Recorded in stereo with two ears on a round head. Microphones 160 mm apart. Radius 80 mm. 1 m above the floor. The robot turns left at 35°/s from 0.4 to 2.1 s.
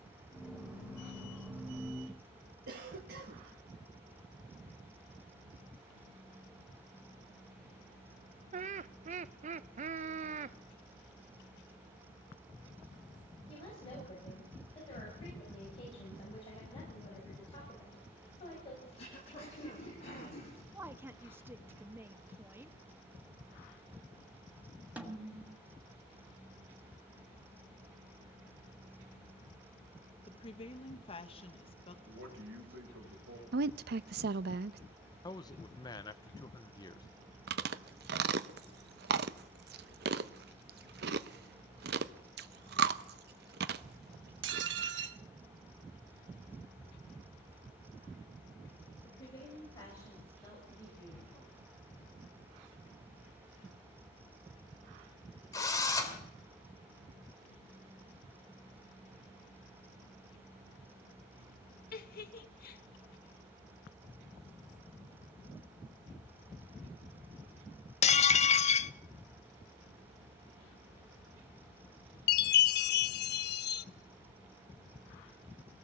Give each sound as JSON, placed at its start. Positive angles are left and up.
{"t": 2.7, "sound": "a cough", "side_deg": -60, "distance_m": 1.7}
{"t": 8.5, "sound": "laughter", "side_deg": -40, "distance_m": 0.6}
{"t": 13.5, "sound": "a woman speaking", "side_deg": 30, "distance_m": 6.5}
{"t": 18.9, "sound": "throat clearing", "side_deg": 35, "distance_m": 9.5}
{"t": 20.7, "sound": "a woman speaking", "side_deg": -15, "distance_m": 1.1}
{"t": 25.0, "sound": "a snare drum", "side_deg": -10, "distance_m": 2.0}
{"t": 30.3, "sound": "a woman speaking", "side_deg": 30, "distance_m": 1.3}
{"t": 32.0, "sound": "a man speaking", "side_deg": -75, "distance_m": 5.5}
{"t": 33.5, "sound": "a woman speaking", "side_deg": -60, "distance_m": 0.6}
{"t": 35.2, "sound": "a man speaking", "side_deg": 20, "distance_m": 0.6}
{"t": 37.5, "sound": "chewing", "side_deg": -60, "distance_m": 0.8}
{"t": 44.4, "sound": "dishes clattering", "side_deg": -70, "distance_m": 1.2}
{"t": 49.0, "sound": "a woman speaking", "side_deg": 20, "distance_m": 5.5}
{"t": 55.5, "sound": "a drill", "side_deg": 20, "distance_m": 2.5}
{"t": 61.9, "sound": "a giggle", "side_deg": 55, "distance_m": 1.0}
{"t": 68.0, "sound": "dishes clattering", "side_deg": 40, "distance_m": 0.7}
{"t": 72.3, "sound": "a chime", "side_deg": 60, "distance_m": 0.6}